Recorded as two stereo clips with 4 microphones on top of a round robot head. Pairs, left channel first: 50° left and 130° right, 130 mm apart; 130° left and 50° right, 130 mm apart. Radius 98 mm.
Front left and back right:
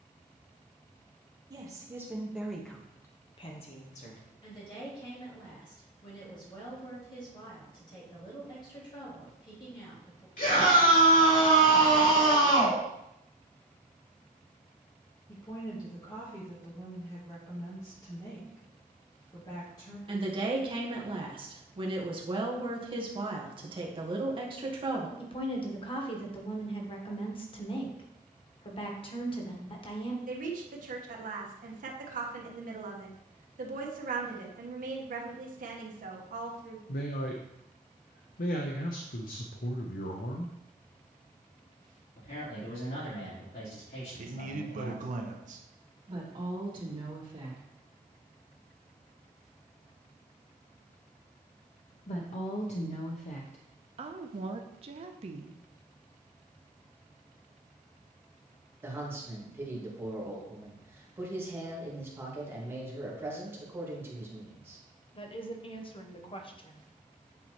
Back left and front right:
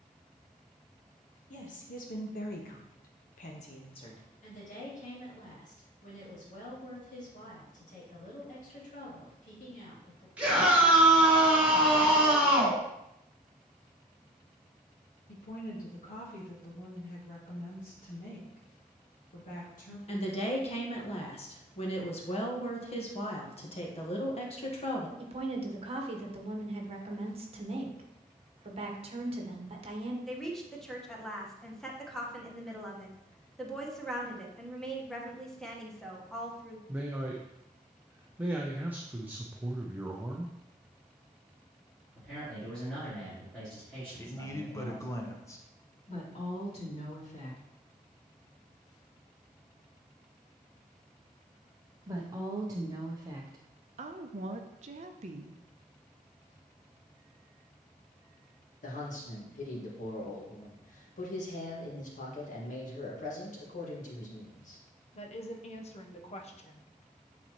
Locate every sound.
1.5 s a woman speaking: 165° left, 1.5 m; by 4.3 s 75° left, 1.3 m
4.4 s a woman speaking: 105° left, 3 m
10.4 s a scream: 30° left, 3.5 m
15.3 s a woman speaking: 110° left, 1.4 m
20.1 s a woman speaking: 175° left, 1.3 m
25.2 s a woman speaking: 5° right, 1.2 m
30.3 s a woman speaking: 140° right, 1.3 m
36.9 s a man speaking: 30° left, 0.5 m
42.1 s a man speaking: 50° left, 3.5 m
44.2 s a man speaking: 160° right, 1.0 m
46.1 s a woman speaking: 170° left, 2.5 m
52.1 s a woman speaking: 15° left, 0.7 m
54.0 s a woman speaking: 85° right, 0.5 m
58.8 s a man speaking: 155° left, 1.9 m
65.2 s a woman speaking: 95° left, 0.9 m